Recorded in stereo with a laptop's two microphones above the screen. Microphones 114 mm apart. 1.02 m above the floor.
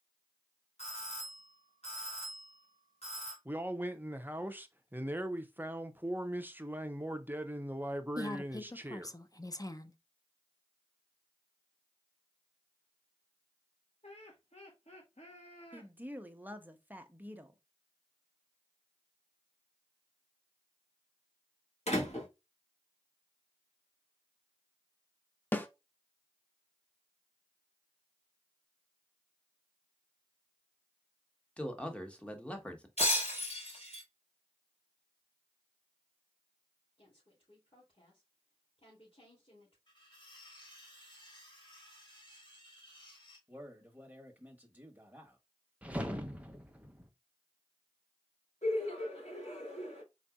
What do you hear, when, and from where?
0.8 s a doorbell: 70° left (ahead or behind), 2 m
3.5 s a man speaking: 15° right (ahead or behind), 0.5 m
8.2 s a woman speaking: 30° left (ahead or behind), 0.5 m
14.0 s laughter: 75° left (ahead or behind), 1.0 m
15.7 s a woman speaking: 15° right (ahead or behind), 0.8 m
21.9 s a door slam: 75° left (ahead or behind), 1.9 m
25.5 s a snare drum: 15° left (ahead or behind), 0.5 m
31.6 s a man speaking: 10° left (ahead or behind), 1.4 m
33.0 s breaking glass: 65° left (ahead or behind), 4 m
37.0 s a woman speaking: 60° left (ahead or behind), 3 m
39.9 s cutlery clinking: 45° left (ahead or behind), 2.5 m
43.5 s a man speaking: 15° right (ahead or behind), 1.3 m
45.8 s a whoosh: 10° right (ahead or behind), 0.8 m
48.6 s laughter: 80° left, 3.5 m